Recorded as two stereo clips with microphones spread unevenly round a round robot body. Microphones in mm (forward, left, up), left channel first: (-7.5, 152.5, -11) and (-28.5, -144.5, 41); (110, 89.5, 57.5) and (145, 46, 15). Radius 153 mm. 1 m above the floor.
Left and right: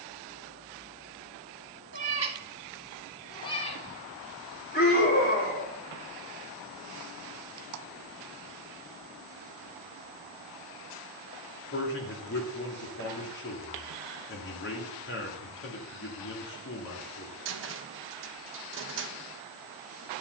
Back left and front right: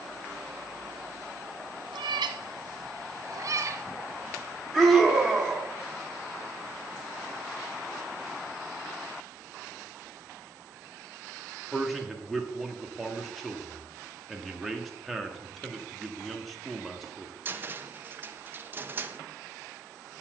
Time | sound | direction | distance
1.9 | a cat meowing | 60° right | 1.1 m
4.7 | a scream | 30° left | 3 m
11.7 | a man speaking | 35° left | 1.8 m
17.4 | a cupboard door | 40° right | 0.9 m